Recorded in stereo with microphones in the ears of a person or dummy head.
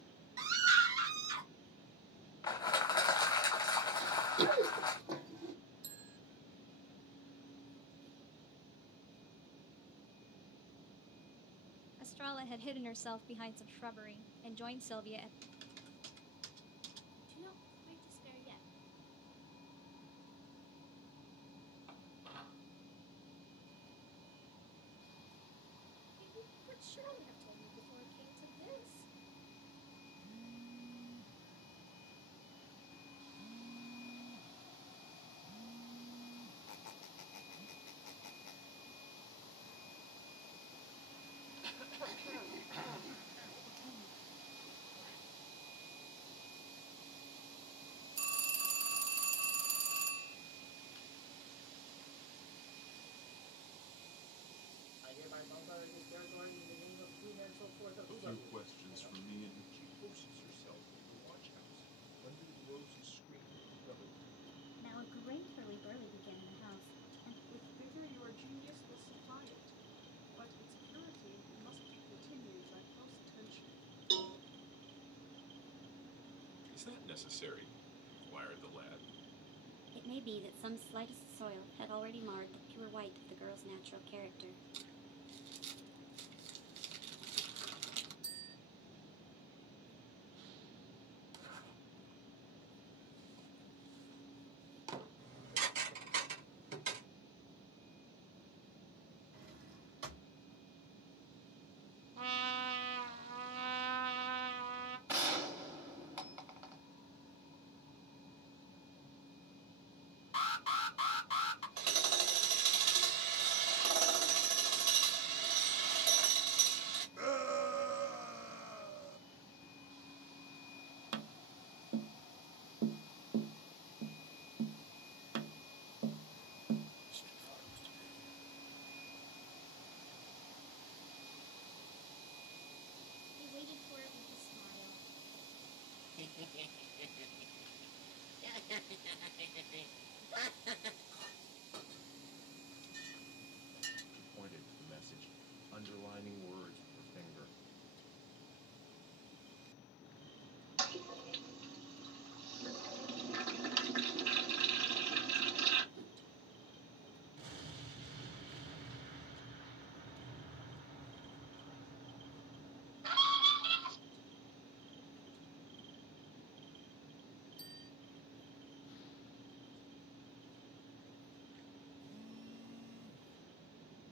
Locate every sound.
0.4 s a scream: 15° right (ahead or behind), 1.3 m; by 1.5 s 20° right (ahead or behind), 2 m
2.4 s crushing: 15° left (ahead or behind), 0.6 m
4.0 s running footsteps: 35° right (ahead or behind), 2 m; by 5.5 s 5° right (ahead or behind), 2.5 m
5.8 s a bell: 30° right (ahead or behind), 2.5 m
12.0 s a woman speaking: 10° left (ahead or behind), 0.7 m
15.4 s typing on a keyboard: 45° right (ahead or behind), 2 m
17.2 s a woman speaking: 40° right (ahead or behind), 1.6 m
21.9 s dishes clattering: centre (ahead or behind), 1.8 m
26.2 s a woman speaking: 40° right (ahead or behind), 2 m
30.2 s a phone buzzing: 35° right (ahead or behind), 3.5 m
36.7 s a squeak: 55° left (ahead or behind), 0.6 m
41.5 s throat clearing: centre (ahead or behind), 0.6 m
48.2 s a phone ringing: 15° right (ahead or behind), 2 m
55.0 s a man speaking: 30° right (ahead or behind), 2 m
58.1 s a man speaking: 35° left (ahead or behind), 1.3 m
59.7 s a man speaking: 30° right (ahead or behind), 3 m
64.8 s a woman speaking: 75° left (ahead or behind), 0.7 m
67.5 s a woman speaking: 20° right (ahead or behind), 1.7 m
74.1 s a cowbell: 20° right (ahead or behind), 1.3 m
76.7 s a man speaking: centre (ahead or behind), 3 m
80.0 s a woman speaking: 45° right (ahead or behind), 0.6 m
84.7 s crumpling: 35° right (ahead or behind), 2.5 m
88.2 s a bell: 20° right (ahead or behind), 2.5 m
91.3 s a zipper: 30° right (ahead or behind), 0.5 m
95.2 s dishes clattering: 40° right (ahead or behind), 2.5 m
99.3 s a drawer: 50° right (ahead or behind), 1.2 m
102.2 s a trumpet: 25° right (ahead or behind), 1.3 m
105.1 s a gunshot: 15° right (ahead or behind), 0.8 m
110.3 s an alarm: 30° left (ahead or behind), 1.5 m
111.8 s hammering: 40° right (ahead or behind), 1.5 m
117.2 s a shout: 10° right (ahead or behind), 1.8 m
121.1 s tapping: 55° right (ahead or behind), 0.5 m
127.1 s whispering: 5° right (ahead or behind), 3.5 m
133.4 s a woman speaking: 45° right (ahead or behind), 2 m
136.2 s laughter: 20° right (ahead or behind), 1.4 m
141.1 s a clink: 25° right (ahead or behind), 3 m
144.1 s a man speaking: 20° left (ahead or behind), 0.9 m
150.8 s a toilet flushing: 30° right (ahead or behind), 3 m
155.9 s a whoosh: 50° right (ahead or behind), 0.6 m
157.4 s an explosion: 25° right (ahead or behind), 3.5 m
163.0 s a scream: 25° right (ahead or behind), 1.5 m
167.6 s a bell: 35° left (ahead or behind), 1.0 m
172.0 s a phone buzzing: 10° right (ahead or behind), 2.5 m